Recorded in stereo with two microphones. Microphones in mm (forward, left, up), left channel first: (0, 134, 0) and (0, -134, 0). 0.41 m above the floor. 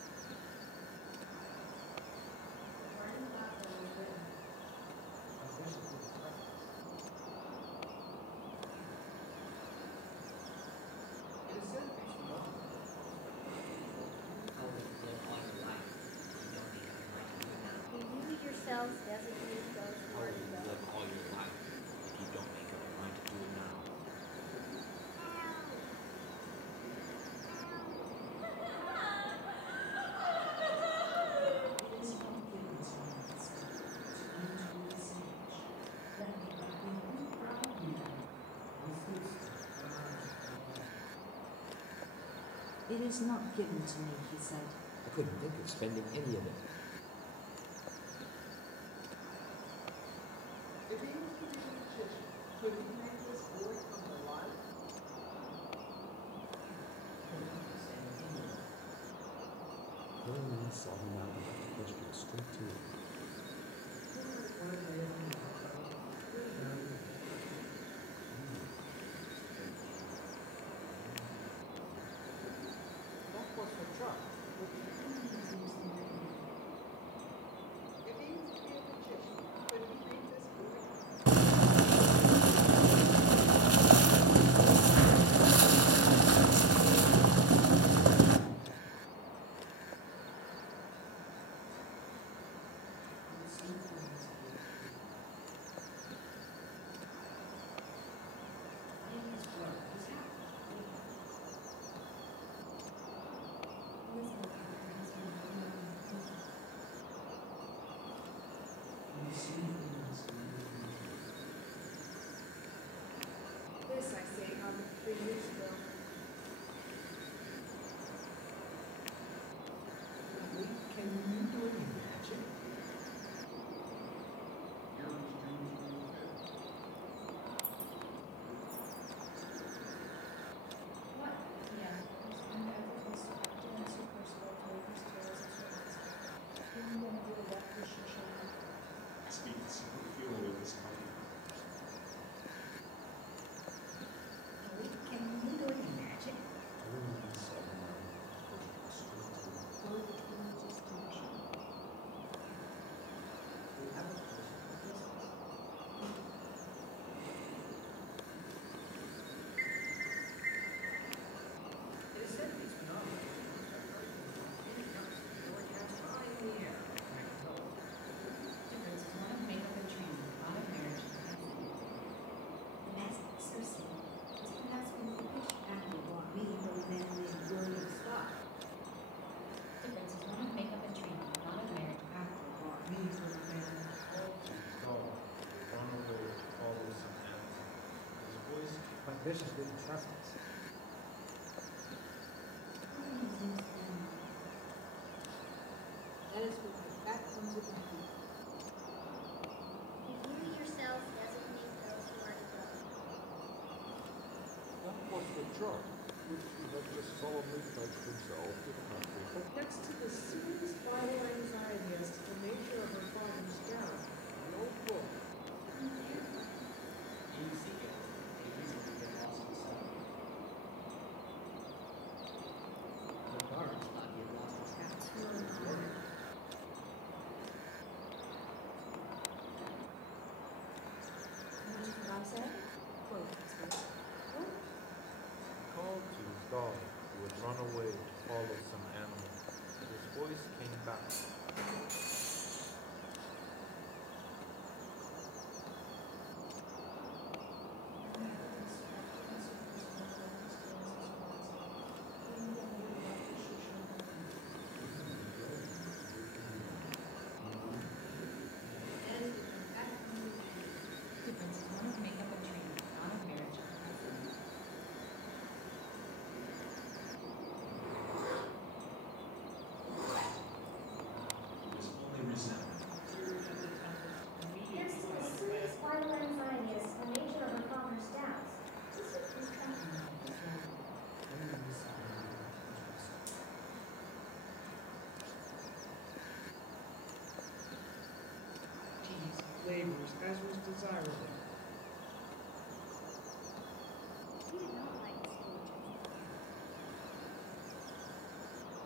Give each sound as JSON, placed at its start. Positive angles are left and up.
{"t": 2.8, "sound": "a woman speaking", "side_deg": -35, "distance_m": 4.5}
{"t": 5.4, "sound": "a man speaking", "side_deg": -15, "distance_m": 3.5}
{"t": 11.5, "sound": "a man speaking", "side_deg": -5, "distance_m": 6.0}
{"t": 14.5, "sound": "a man speaking", "side_deg": -40, "distance_m": 4.0}
{"t": 17.9, "sound": "a woman speaking", "side_deg": 10, "distance_m": 1.0}
{"t": 20.1, "sound": "a man speaking", "side_deg": -25, "distance_m": 1.4}
{"t": 25.0, "sound": "a cat meowing", "side_deg": -65, "distance_m": 0.7}
{"t": 28.4, "sound": "laughter", "side_deg": -20, "distance_m": 5.0}
{"t": 31.8, "sound": "a woman speaking", "side_deg": -10, "distance_m": 5.5}
{"t": 37.1, "sound": "a woman speaking", "side_deg": -60, "distance_m": 3.0}
{"t": 38.7, "sound": "a man speaking", "side_deg": -20, "distance_m": 3.0}
{"t": 42.9, "sound": "a woman speaking", "side_deg": 15, "distance_m": 0.8}
{"t": 45.0, "sound": "a man speaking", "side_deg": 20, "distance_m": 0.9}
{"t": 50.9, "sound": "a woman speaking", "side_deg": -15, "distance_m": 3.5}
{"t": 57.2, "sound": "a man speaking", "side_deg": 0, "distance_m": 3.5}
{"t": 60.2, "sound": "a man speaking", "side_deg": 20, "distance_m": 0.8}
{"t": 64.1, "sound": "a man speaking", "side_deg": 25, "distance_m": 5.5}
{"t": 68.3, "sound": "a man speaking", "side_deg": -35, "distance_m": 1.7}
{"t": 73.3, "sound": "a man speaking", "side_deg": 15, "distance_m": 1.3}
{"t": 75.0, "sound": "a woman speaking", "side_deg": -50, "distance_m": 4.5}
{"t": 78.0, "sound": "a woman speaking", "side_deg": 35, "distance_m": 2.0}
{"t": 81.3, "sound": "boiling", "side_deg": -65, "distance_m": 0.5}
{"t": 93.3, "sound": "a man speaking", "side_deg": 40, "distance_m": 3.5}
{"t": 99.0, "sound": "a man speaking", "side_deg": -35, "distance_m": 5.5}
{"t": 104.1, "sound": "a woman speaking", "side_deg": -35, "distance_m": 3.5}
{"t": 109.1, "sound": "a man speaking", "side_deg": -30, "distance_m": 3.5}
{"t": 113.9, "sound": "a woman speaking", "side_deg": 0, "distance_m": 1.4}
{"t": 120.4, "sound": "a man speaking", "side_deg": 20, "distance_m": 1.6}
{"t": 124.9, "sound": "a man speaking", "side_deg": -70, "distance_m": 3.0}
{"t": 127.6, "sound": "keys jangling", "side_deg": -60, "distance_m": 1.0}
{"t": 131.1, "sound": "a woman speaking", "side_deg": 30, "distance_m": 5.0}
{"t": 132.5, "sound": "a woman speaking", "side_deg": -25, "distance_m": 2.0}
{"t": 139.2, "sound": "a man speaking", "side_deg": 15, "distance_m": 3.0}
{"t": 144.6, "sound": "a man speaking", "side_deg": -35, "distance_m": 2.0}
{"t": 146.8, "sound": "a man speaking", "side_deg": -15, "distance_m": 1.8}
{"t": 149.8, "sound": "a woman speaking", "side_deg": 25, "distance_m": 2.0}
{"t": 153.8, "sound": "a man speaking", "side_deg": -10, "distance_m": 4.5}
{"t": 156.0, "sound": "a snare drum", "side_deg": -75, "distance_m": 3.0}
{"t": 159.6, "sound": "an alarm", "side_deg": -5, "distance_m": 3.0}
{"t": 162.1, "sound": "a man speaking", "side_deg": 45, "distance_m": 2.5}
{"t": 168.7, "sound": "a woman speaking", "side_deg": 35, "distance_m": 4.5}
{"t": 172.8, "sound": "a woman speaking", "side_deg": -70, "distance_m": 4.0}
{"t": 175.7, "sound": "a woman speaking", "side_deg": -30, "distance_m": 1.4}
{"t": 179.8, "sound": "a woman speaking", "side_deg": 25, "distance_m": 2.5}
{"t": 182.1, "sound": "a woman speaking", "side_deg": 0, "distance_m": 4.0}
{"t": 183.9, "sound": "a man speaking", "side_deg": 55, "distance_m": 1.9}
{"t": 189.0, "sound": "a man speaking", "side_deg": -10, "distance_m": 1.3}
{"t": 192.9, "sound": "a woman speaking", "side_deg": 25, "distance_m": 2.5}
{"t": 196.3, "sound": "a woman speaking", "side_deg": -15, "distance_m": 1.3}
{"t": 200.1, "sound": "a woman speaking", "side_deg": -50, "distance_m": 1.3}
{"t": 204.8, "sound": "a man speaking", "side_deg": -15, "distance_m": 0.8}
{"t": 209.5, "sound": "a woman speaking", "side_deg": 40, "distance_m": 1.5}
{"t": 214.4, "sound": "a man speaking", "side_deg": 30, "distance_m": 0.9}
{"t": 215.7, "sound": "a woman speaking", "side_deg": -70, "distance_m": 3.5}
{"t": 217.3, "sound": "a man speaking", "side_deg": 40, "distance_m": 3.0}
{"t": 223.3, "sound": "a man speaking", "side_deg": 40, "distance_m": 1.6}
{"t": 225.0, "sound": "a woman speaking", "side_deg": 60, "distance_m": 2.0}
{"t": 231.6, "sound": "a woman speaking", "side_deg": 15, "distance_m": 1.6}
{"t": 233.7, "sound": "a splash", "side_deg": 10, "distance_m": 4.5}
{"t": 235.6, "sound": "a man speaking", "side_deg": -5, "distance_m": 0.9}
{"t": 241.1, "sound": "a clunk", "side_deg": -40, "distance_m": 2.5}
{"t": 248.0, "sound": "a woman speaking", "side_deg": -40, "distance_m": 5.0}
{"t": 254.8, "sound": "a man speaking", "side_deg": 45, "distance_m": 3.0}
{"t": 259.0, "sound": "a woman speaking", "side_deg": 50, "distance_m": 2.0}
{"t": 261.2, "sound": "a woman speaking", "side_deg": 40, "distance_m": 2.5}
{"t": 267.6, "sound": "a zipper", "side_deg": -45, "distance_m": 3.5}
{"t": 271.6, "sound": "a man speaking", "side_deg": -70, "distance_m": 4.5}
{"t": 272.9, "sound": "a woman speaking", "side_deg": -25, "distance_m": 2.0}
{"t": 274.7, "sound": "a woman speaking", "side_deg": -25, "distance_m": 2.5}
{"t": 279.3, "sound": "a woman speaking", "side_deg": 40, "distance_m": 3.0}
{"t": 281.3, "sound": "a man speaking", "side_deg": 30, "distance_m": 3.0}
{"t": 283.3, "sound": "a pop", "side_deg": -15, "distance_m": 4.0}
{"t": 289.0, "sound": "a woman speaking", "side_deg": -35, "distance_m": 1.3}
{"t": 294.5, "sound": "a woman speaking", "side_deg": 30, "distance_m": 1.0}